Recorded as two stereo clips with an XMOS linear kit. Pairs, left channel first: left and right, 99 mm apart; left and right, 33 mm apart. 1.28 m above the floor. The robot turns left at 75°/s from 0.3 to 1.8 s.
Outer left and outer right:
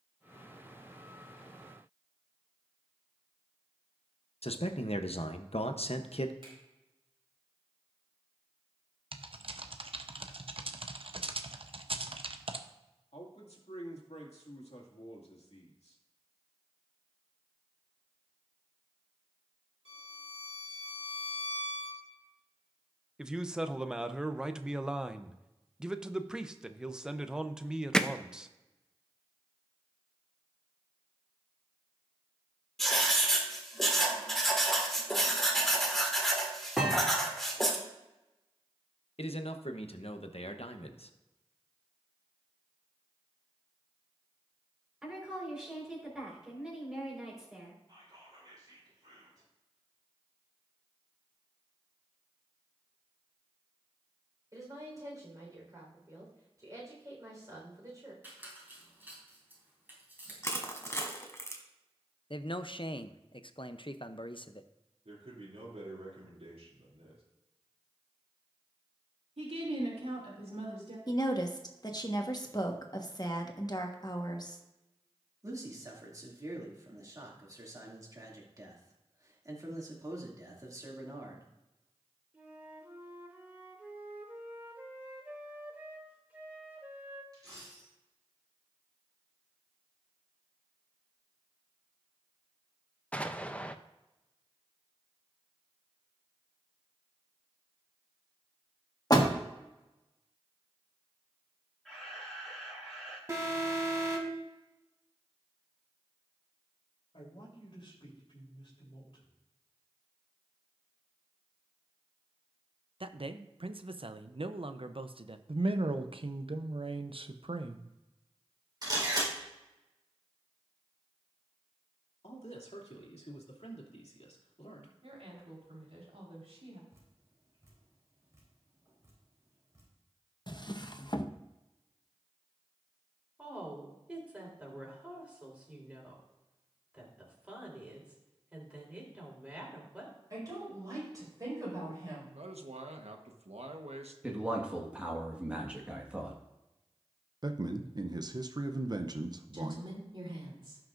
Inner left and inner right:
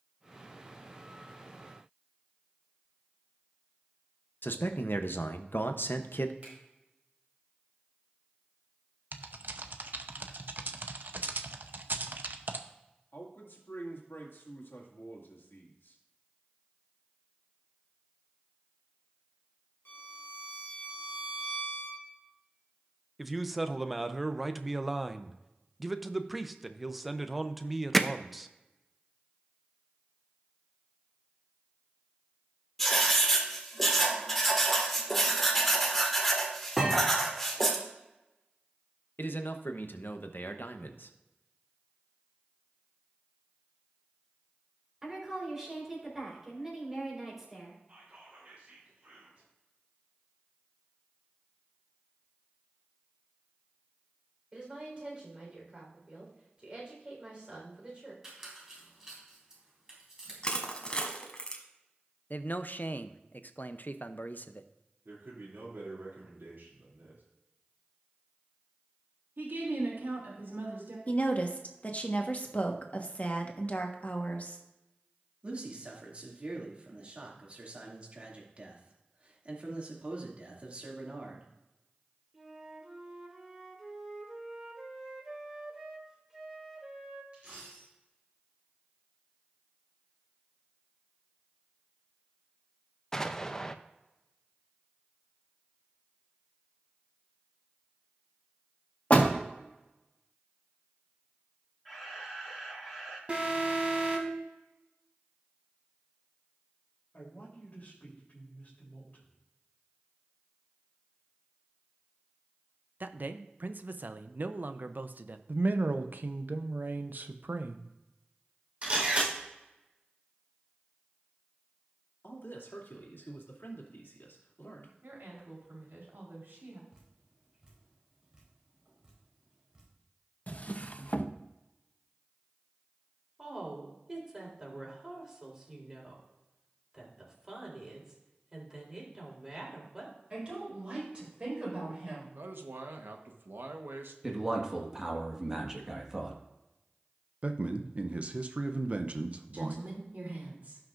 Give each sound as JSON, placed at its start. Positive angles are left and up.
{"t": 4.4, "sound": "a man speaking", "side_deg": 75, "distance_m": 0.8}
{"t": 6.4, "sound": "a finger snap", "side_deg": -50, "distance_m": 5.0}
{"t": 9.1, "sound": "typing on a keyboard", "side_deg": -60, "distance_m": 0.7}
{"t": 13.1, "sound": "a man speaking", "side_deg": 85, "distance_m": 2.5}
{"t": 19.9, "sound": "a violin", "side_deg": 60, "distance_m": 2.5}
{"t": 23.2, "sound": "a man speaking", "side_deg": -5, "distance_m": 0.6}
{"t": 27.9, "sound": "hammering", "side_deg": 5, "distance_m": 0.5}
{"t": 32.8, "sound": "writing", "side_deg": 5, "distance_m": 1.9}
{"t": 36.8, "sound": "a thud", "side_deg": -5, "distance_m": 4.5}
{"t": 39.2, "sound": "a man speaking", "side_deg": 70, "distance_m": 0.9}
{"t": 45.0, "sound": "a woman speaking", "side_deg": -5, "distance_m": 4.5}
{"t": 47.9, "sound": "whispering", "side_deg": -40, "distance_m": 5.5}
{"t": 54.5, "sound": "a woman speaking", "side_deg": -30, "distance_m": 4.0}
{"t": 58.2, "sound": "a squeak", "side_deg": -15, "distance_m": 3.5}
{"t": 60.4, "sound": "crushing", "side_deg": 25, "distance_m": 1.5}
{"t": 62.3, "sound": "a man speaking", "side_deg": 55, "distance_m": 0.6}
{"t": 65.0, "sound": "a man speaking", "side_deg": -80, "distance_m": 3.0}
{"t": 69.4, "sound": "a woman speaking", "side_deg": -80, "distance_m": 3.0}
{"t": 71.1, "sound": "a woman speaking", "side_deg": 40, "distance_m": 1.3}
{"t": 75.4, "sound": "a man speaking", "side_deg": -35, "distance_m": 2.5}
{"t": 82.3, "sound": "a flute", "side_deg": -15, "distance_m": 1.5}
{"t": 87.3, "sound": "a dropped coin", "side_deg": -35, "distance_m": 5.5}
{"t": 93.1, "sound": "an explosion", "side_deg": 15, "distance_m": 0.6}
{"t": 99.1, "sound": "a door slam", "side_deg": 40, "distance_m": 1.5}
{"t": 101.8, "sound": "a camera shutter", "side_deg": 5, "distance_m": 4.0}
{"t": 103.3, "sound": "an alarm", "side_deg": -30, "distance_m": 2.0}
{"t": 107.1, "sound": "a man speaking", "side_deg": 55, "distance_m": 3.5}
{"t": 113.0, "sound": "a man speaking", "side_deg": -60, "distance_m": 0.7}
{"t": 115.5, "sound": "a man speaking", "side_deg": -60, "distance_m": 0.7}
{"t": 118.8, "sound": "a camera shutter", "side_deg": -40, "distance_m": 4.0}
{"t": 122.2, "sound": "a man speaking", "side_deg": 80, "distance_m": 2.5}
{"t": 125.0, "sound": "a woman speaking", "side_deg": -85, "distance_m": 4.0}
{"t": 126.9, "sound": "dripping", "side_deg": -25, "distance_m": 3.5}
{"t": 130.5, "sound": "a drawer", "side_deg": 45, "distance_m": 0.6}
{"t": 133.4, "sound": "a woman speaking", "side_deg": -15, "distance_m": 4.0}
{"t": 140.3, "sound": "a woman speaking", "side_deg": -35, "distance_m": 5.5}
{"t": 142.3, "sound": "a man speaking", "side_deg": -85, "distance_m": 1.2}
{"t": 144.2, "sound": "a man speaking", "side_deg": -15, "distance_m": 1.6}
{"t": 147.4, "sound": "a man speaking", "side_deg": -40, "distance_m": 0.6}
{"t": 149.5, "sound": "a woman speaking", "side_deg": -55, "distance_m": 3.0}